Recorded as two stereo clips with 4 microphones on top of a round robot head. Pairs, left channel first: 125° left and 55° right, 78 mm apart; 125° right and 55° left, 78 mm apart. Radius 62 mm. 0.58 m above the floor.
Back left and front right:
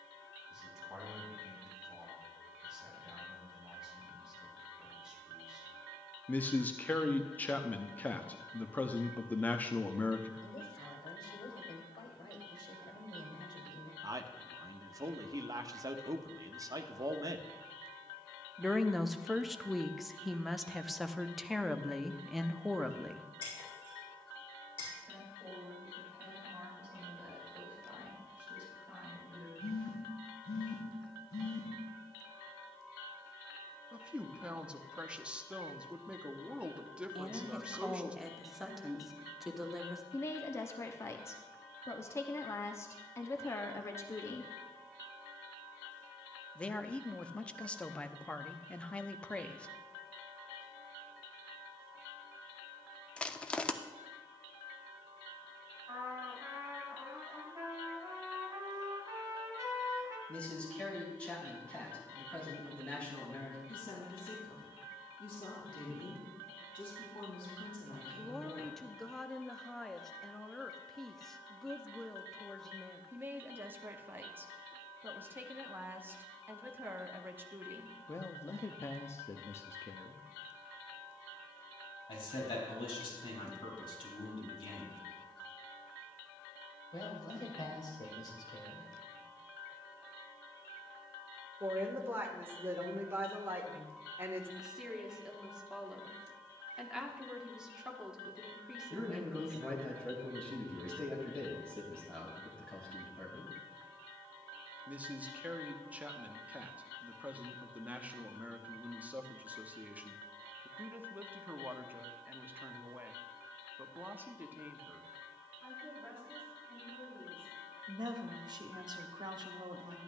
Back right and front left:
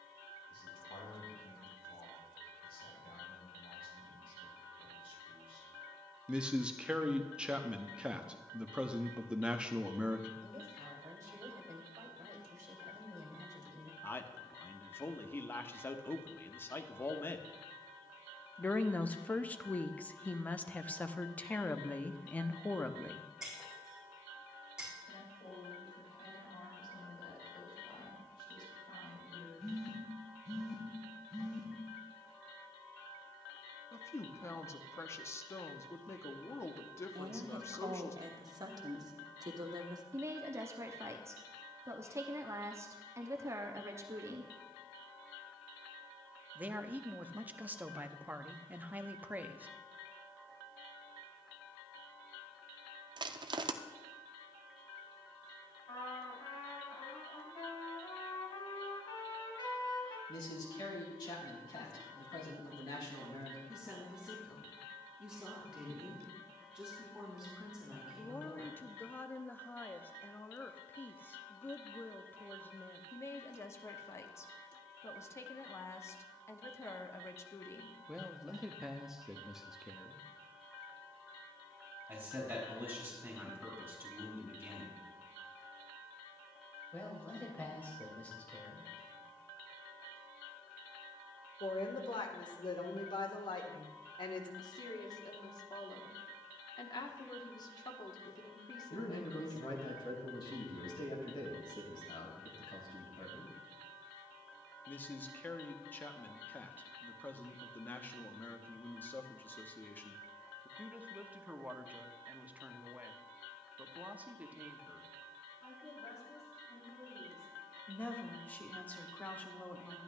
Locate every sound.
0.5 s a man speaking: 135° right, 3 m
6.3 s a man speaking: 105° left, 0.6 m
10.4 s a woman speaking: 105° left, 2.5 m
14.0 s a man speaking: 75° right, 0.9 m
18.6 s a woman speaking: 140° right, 0.6 m
23.4 s breaking glass: 135° left, 5 m
25.1 s a woman speaking: 125° right, 4.5 m
29.6 s a phone buzzing: 150° left, 4.5 m
33.9 s a woman speaking: 120° right, 0.9 m
37.1 s a woman speaking: 30° left, 1.4 m
40.1 s a woman speaking: 90° left, 0.8 m
46.5 s a man speaking: 75° left, 0.6 m
53.2 s crushing: 50° left, 0.6 m
55.9 s a trumpet: 105° right, 2.5 m
60.3 s a man speaking: 160° right, 3.5 m
63.7 s a woman speaking: 135° left, 3.5 m
68.1 s a woman speaking: 155° right, 0.6 m
73.1 s a woman speaking: 100° right, 1.0 m
78.1 s a man speaking: 135° left, 0.6 m
82.1 s a man speaking: 120° left, 4 m
86.9 s a man speaking: 165° left, 3 m
91.6 s a woman speaking: 115° right, 1.6 m
94.6 s a woman speaking: 135° right, 1.5 m
98.9 s a man speaking: 155° right, 3 m
104.9 s a man speaking: 100° right, 1.0 m
110.8 s a woman speaking: 5° right, 0.9 m
115.6 s a woman speaking: 170° right, 5.5 m
117.9 s a woman speaking: 60° right, 1.3 m